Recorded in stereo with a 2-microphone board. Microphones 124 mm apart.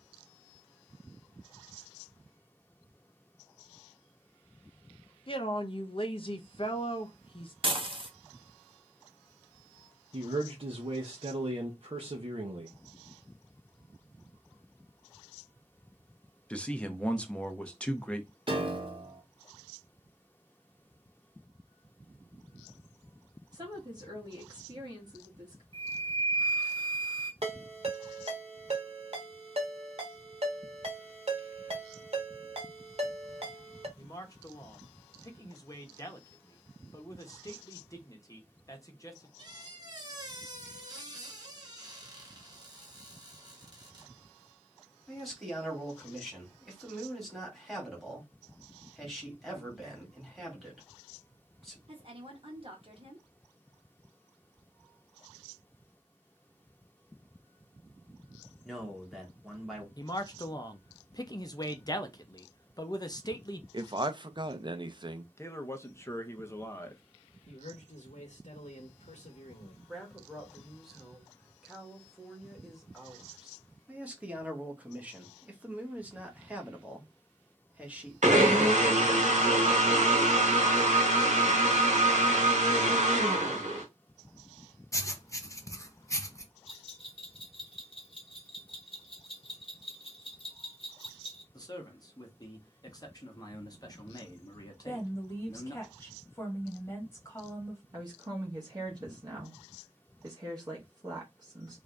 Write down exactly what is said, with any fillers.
Get on, you lazy fellow. He's... He urged his way steadily and perseveringly. To see him once more was too great. Some of his early experiences of this... He marched along, picking his way delicately, but with a stately dignity that suggested... I ask the Honorable Commission, if the moon is not habitable, has she ever been inhabited? Has anyone undoctored him? No, that one by one. He marched along, picking his way delicately, but with a stately... If I've forgotten anything... Taylor wasn't sure he was alive. He urged his way steadily and perseveringly. Grandpa brought the news home. California is ours. I ask the Honorable Commission, if the moon is not habitable, has she... The servants, with the exception of my own especial maid, Maria Tate. Then the leaves no, catch, forming an immense column of... I was combing his hair just now. His hair's like flax and...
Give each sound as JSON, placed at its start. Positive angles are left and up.
{"t": 5.3, "sound": "a woman speaking", "side_deg": 45, "distance_m": 0.7}
{"t": 7.6, "sound": "dishes clattering", "side_deg": -45, "distance_m": 0.7}
{"t": 10.1, "sound": "a man speaking", "side_deg": -45, "distance_m": 0.7}
{"t": 16.5, "sound": "a man speaking", "side_deg": 10, "distance_m": 0.7}
{"t": 18.5, "sound": "a piano", "side_deg": -45, "distance_m": 0.8}
{"t": 23.5, "sound": "a woman speaking", "side_deg": -35, "distance_m": 1.7}
{"t": 25.7, "sound": "a flute", "side_deg": -40, "distance_m": 0.7}
{"t": 27.4, "sound": "a ringtone", "side_deg": -55, "distance_m": 1.0}
{"t": 34.0, "sound": "a man speaking", "side_deg": 25, "distance_m": 0.9}
{"t": 39.4, "sound": "a squeak", "side_deg": -35, "distance_m": 1.3}
{"t": 45.1, "sound": "a man speaking", "side_deg": 0, "distance_m": 2.0}
{"t": 51.9, "sound": "a woman speaking", "side_deg": -45, "distance_m": 1.4}
{"t": 58.6, "sound": "a man speaking", "side_deg": -5, "distance_m": 1.1}
{"t": 60.0, "sound": "a man speaking", "side_deg": 35, "distance_m": 0.6}
{"t": 63.7, "sound": "a man speaking", "side_deg": -40, "distance_m": 0.6}
{"t": 65.4, "sound": "a man speaking", "side_deg": 20, "distance_m": 0.6}
{"t": 67.5, "sound": "a man speaking", "side_deg": 75, "distance_m": 0.9}
{"t": 69.9, "sound": "a woman speaking", "side_deg": 0, "distance_m": 1.7}
{"t": 73.9, "sound": "a man speaking", "side_deg": -10, "distance_m": 1.0}
{"t": 78.2, "sound": "a blender", "side_deg": -75, "distance_m": 1.3}
{"t": 84.9, "sound": "writing", "side_deg": 25, "distance_m": 0.6}
{"t": 86.7, "sound": "a bell", "side_deg": 45, "distance_m": 1.3}
{"t": 91.5, "sound": "a man speaking", "side_deg": 30, "distance_m": 1.1}
{"t": 94.8, "sound": "a woman speaking", "side_deg": 20, "distance_m": 1.1}
{"t": 97.9, "sound": "a woman speaking", "side_deg": -35, "distance_m": 0.9}